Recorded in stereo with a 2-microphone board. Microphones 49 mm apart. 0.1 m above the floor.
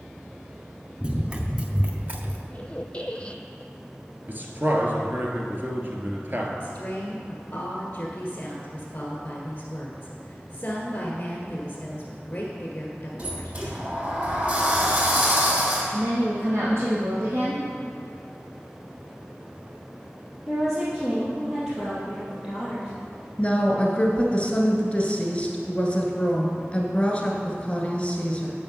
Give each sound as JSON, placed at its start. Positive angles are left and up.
{"t": 1.0, "sound": "running footsteps", "side_deg": -25, "distance_m": 2.0}
{"t": 2.5, "sound": "a squeak", "side_deg": 20, "distance_m": 0.6}
{"t": 4.3, "sound": "a man speaking", "side_deg": -45, "distance_m": 1.6}
{"t": 6.6, "sound": "a woman speaking", "side_deg": 30, "distance_m": 1.5}
{"t": 13.2, "sound": "a sliding door", "side_deg": -35, "distance_m": 3.0}
{"t": 15.9, "sound": "a woman speaking", "side_deg": -65, "distance_m": 2.5}
{"t": 20.5, "sound": "a woman speaking", "side_deg": -10, "distance_m": 3.0}
{"t": 23.4, "sound": "a woman speaking", "side_deg": 25, "distance_m": 1.4}